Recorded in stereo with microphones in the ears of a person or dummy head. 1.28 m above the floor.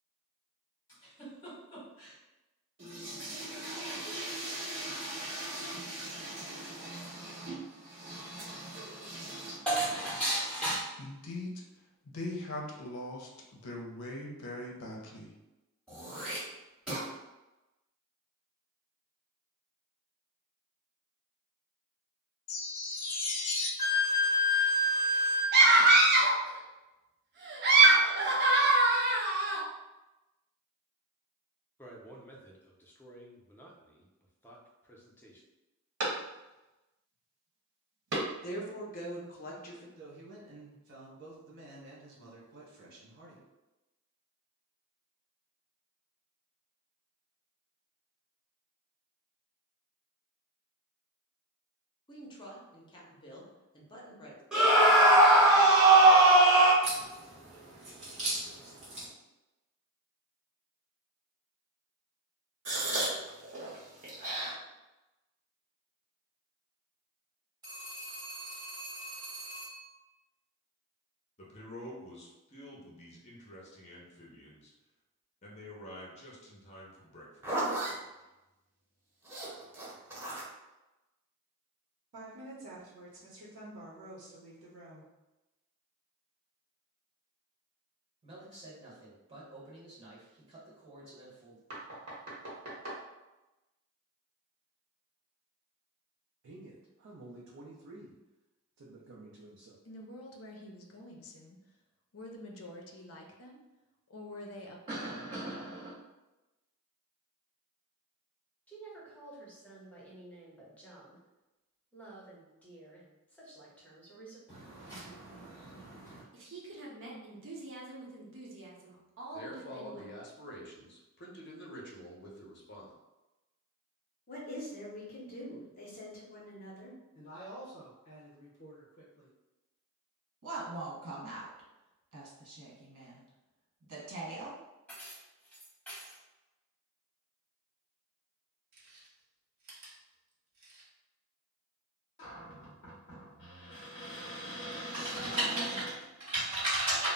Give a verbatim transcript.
Indeed, they had lost their way very badly. Try one method of destroying monotony with thought presentation. Therefore go and collect your... So he went and found both the man and his mother quite fresh and hearty. Queen Trot and Cap'n Bill and Button Bright. The pirogue was filled with these interesting amphibians, and they arrived just in time for breakfast. Five minutes afterwards, Mister Dunbar rose to leave the room. Melek said nothing, but opening his knife, he cut the cords and then folded. Hang it, I'm only twenty-three, said Montgomery to himself. In the world where he was going soon, were the majority like them, or were they up? She never called her son by any name but John. Love and dear and such like terms were reserved. If he could have met enthusiasm with enthusiasm, all there would have been well. There followed the aspirations, printed in the ritual with the response. What is there we can do? They said to one another. And I also, added the reporter quickly. What won't come out? Asked the Shaggy Man. The tail?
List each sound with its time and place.
0.9 s a giggle: 25° left (ahead or behind), 1.0 m
2.8 s a toilet flushing: 30° right (ahead or behind), 0.9 m
9.7 s dishes clattering: 5° left (ahead or behind), 0.7 m
11.0 s a man speaking: 80° left, 0.6 m
15.9 s throat clearing: 5° right (ahead or behind), 1.2 m
22.5 s a chime: 75° left (ahead or behind), 0.6 m
23.8 s a flute: 25° left (ahead or behind), 0.7 m
25.5 s a scream: 55° right (ahead or behind), 0.7 m
31.8 s a man speaking: 10° left (ahead or behind), 0.5 m
36.0 s a clap: 75° right (ahead or behind), 1.1 m
38.4 s a woman speaking: 40° left (ahead or behind), 0.6 m
40.0 s a man speaking: 60° right (ahead or behind), 1.2 m
52.1 s a woman speaking: 20° left (ahead or behind), 0.6 m
54.5 s a scream: 5° right (ahead or behind), 1.0 m
56.8 s a crack: 35° right (ahead or behind), 0.9 m
62.6 s a gasp: 45° right (ahead or behind), 0.9 m
67.6 s a phone ringing: 20° right (ahead or behind), 1.1 m
71.4 s a man speaking: 30° left (ahead or behind), 0.6 m
77.4 s a zipper: 15° right (ahead or behind), 0.7 m
82.1 s a woman speaking: 70° right (ahead or behind), 0.8 m
88.2 s a man speaking: 30° right (ahead or behind), 1.2 m
91.7 s knocking: 70° right (ahead or behind), 0.9 m
96.4 s a man speaking: 70° right (ahead or behind), 0.5 m
99.8 s a woman speaking: 65° left (ahead or behind), 0.5 m
104.9 s a cough: 25° right (ahead or behind), 0.6 m
108.7 s a woman speaking: 10° left (ahead or behind), 0.8 m
114.5 s footsteps: 20° right (ahead or behind), 1.4 m; by 116.2 s 25° left (ahead or behind), 1.4 m
116.3 s a woman speaking: 65° right (ahead or behind), 0.8 m
119.3 s a man speaking: 50° left (ahead or behind), 0.6 m
124.3 s a woman speaking: 40° left (ahead or behind), 0.7 m
127.2 s a man speaking: 50° left (ahead or behind), 0.8 m
130.4 s a woman speaking: 75° right (ahead or behind), 1.3 m
134.9 s keys jangling: 5° left (ahead or behind), 1.0 m
138.7 s chewing: 60° right (ahead or behind), 1.1 m
142.2 s a cupboard door: 30° left (ahead or behind), 0.8 m
144.9 s typing on a keyboard: 30° right (ahead or behind), 1.4 m